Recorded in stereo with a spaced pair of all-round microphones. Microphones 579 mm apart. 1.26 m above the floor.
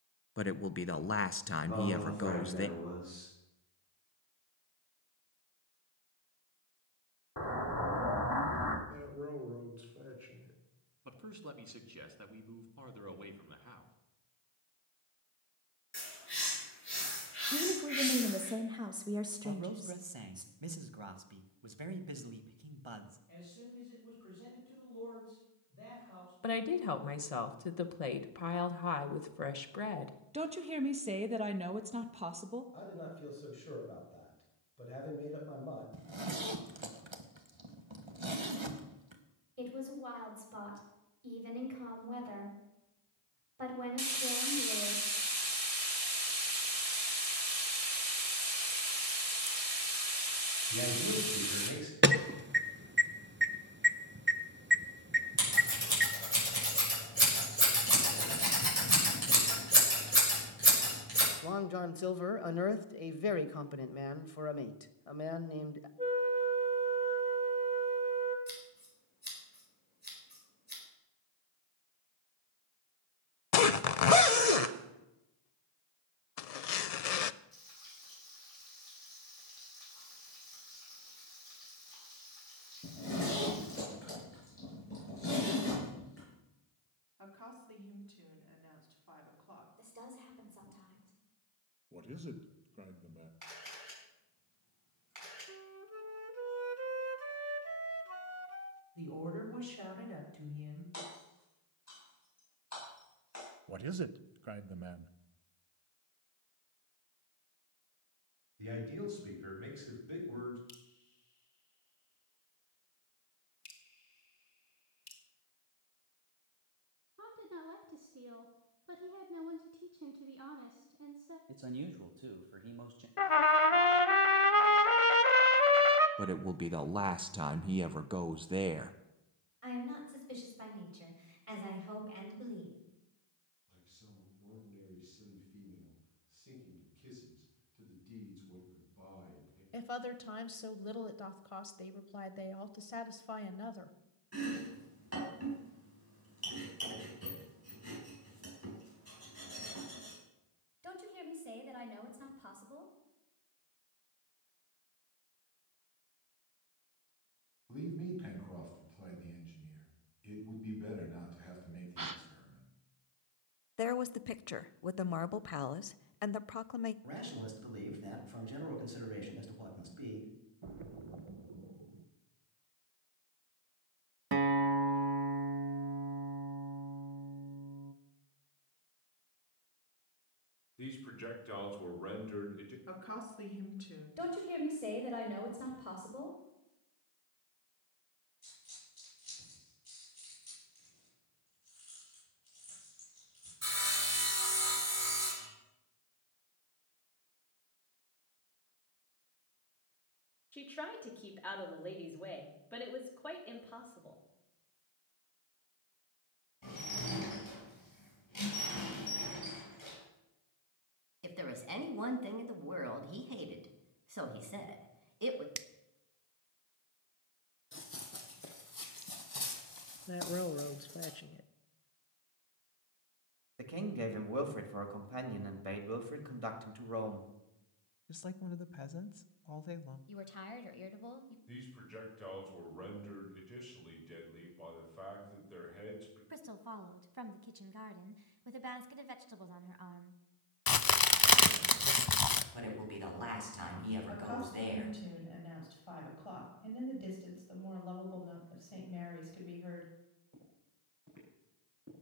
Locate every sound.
0.4 s a man speaking: 25° left (ahead or behind), 0.5 m
1.7 s a man speaking: 20° left (ahead or behind), 3.5 m
7.4 s an explosion: 35° left (ahead or behind), 2 m
8.9 s a man speaking: 25° right (ahead or behind), 3.5 m
11.1 s a man speaking: 30° right (ahead or behind), 1.6 m
15.9 s a bird: 20° left (ahead or behind), 8 m
17.5 s a woman speaking: 5° right (ahead or behind), 1.4 m
19.4 s a man speaking: 50° right (ahead or behind), 1.2 m
23.3 s a man speaking: 35° left (ahead or behind), 7 m
26.4 s a woman speaking: 85° left, 1.0 m
30.3 s a woman speaking: 10° right (ahead or behind), 1.1 m
32.7 s a man speaking: 10° left (ahead or behind), 5.5 m
35.9 s a zipper: 50° right (ahead or behind), 1.4 m
39.6 s a woman speaking: 70° right (ahead or behind), 4.5 m
44.0 s frying: 75° right (ahead or behind), 1.9 m
50.7 s a man speaking: 45° right (ahead or behind), 6 m
52.0 s an alarm: 20° right (ahead or behind), 0.7 m
55.4 s scissors: 85° right, 6 m
61.4 s a man speaking: 70° left (ahead or behind), 1.0 m
66.0 s a flute: 10° right (ahead or behind), 2.5 m
68.5 s scissors: 15° right (ahead or behind), 4 m
73.5 s a zipper: 90° left, 0.6 m
77.5 s frying: 5° left (ahead or behind), 9.5 m
82.8 s a zipper: 20° left (ahead or behind), 8.5 m
87.2 s a woman speaking: 35° right (ahead or behind), 3.5 m
89.8 s a woman speaking: 35° right (ahead or behind), 6 m
91.9 s a man speaking: 10° right (ahead or behind), 1.3 m
93.4 s a camera shutter: 55° right (ahead or behind), 5.5 m
95.5 s a flute: 25° right (ahead or behind), 0.9 m
99.0 s a woman speaking: 65° right (ahead or behind), 4.5 m
100.9 s hammering: 25° left (ahead or behind), 7.5 m
103.7 s a man speaking: 60° right (ahead or behind), 0.7 m
108.6 s a man speaking: 60° right (ahead or behind), 4.5 m
110.7 s dripping: 60° left (ahead or behind), 1.7 m
117.2 s a woman speaking: 25° right (ahead or behind), 1.1 m
121.5 s a man speaking: 50° right (ahead or behind), 0.9 m
123.2 s a trumpet: 60° left (ahead or behind), 0.7 m
126.2 s a man speaking: 10° right (ahead or behind), 0.5 m
129.6 s a woman speaking: 65° right (ahead or behind), 4.5 m
133.7 s a man speaking: 30° right (ahead or behind), 5.5 m
139.7 s a woman speaking: 65° left (ahead or behind), 1.2 m
144.3 s chopping: 25° right (ahead or behind), 4.5 m
150.8 s a woman speaking: 20° right (ahead or behind), 3 m
157.7 s a man speaking: centre (ahead or behind), 8 m
162.0 s a gasp: 35° right (ahead or behind), 0.7 m
163.8 s a woman speaking: 75° left (ahead or behind), 0.6 m
167.0 s a man speaking: 50° right (ahead or behind), 3 m
170.6 s a splash: 60° right (ahead or behind), 0.9 m
174.3 s a guitar: 40° right (ahead or behind), 0.7 m
180.8 s a man speaking: 30° left (ahead or behind), 3 m
182.9 s a woman speaking: 25° left (ahead or behind), 3 m
184.2 s a woman speaking: 75° left (ahead or behind), 2.5 m
188.4 s a dropped coin: 40° left (ahead or behind), 8.5 m
193.6 s sawing: 25° right (ahead or behind), 4 m
200.5 s a woman speaking: 5° left (ahead or behind), 3 m
206.6 s dishes clattering: 50° left (ahead or behind), 8.5 m
211.2 s a woman speaking: 35° right (ahead or behind), 1.9 m
215.6 s a finger snap: 75° right (ahead or behind), 0.6 m
217.7 s running footsteps: 20° left (ahead or behind), 2 m; by 221.1 s 60° left (ahead or behind), 2.5 m
220.1 s a man speaking: 25° left (ahead or behind), 0.6 m
223.6 s a man speaking: 70° right (ahead or behind), 1.8 m
228.1 s a woman speaking: 50° left (ahead or behind), 0.8 m
230.1 s a woman speaking: 60° left (ahead or behind), 1.5 m
231.5 s a man speaking: centre (ahead or behind), 6 m
236.3 s a woman speaking: 40° right (ahead or behind), 1.1 m
240.7 s a crack: 40° left (ahead or behind), 0.5 m
242.5 s a man speaking: 40° right (ahead or behind), 4 m
244.1 s a woman speaking: 55° left (ahead or behind), 7 m
250.3 s footsteps: 30° right (ahead or behind), 5.5 m